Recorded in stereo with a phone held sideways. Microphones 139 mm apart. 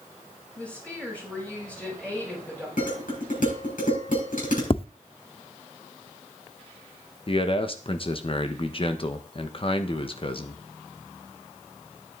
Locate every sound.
0.6 s a woman speaking: 10° left (ahead or behind), 6 m
2.8 s dishes clattering: 75° left (ahead or behind), 7 m
4.7 s tapping: 45° left (ahead or behind), 0.5 m
7.3 s a man speaking: 40° left (ahead or behind), 1.1 m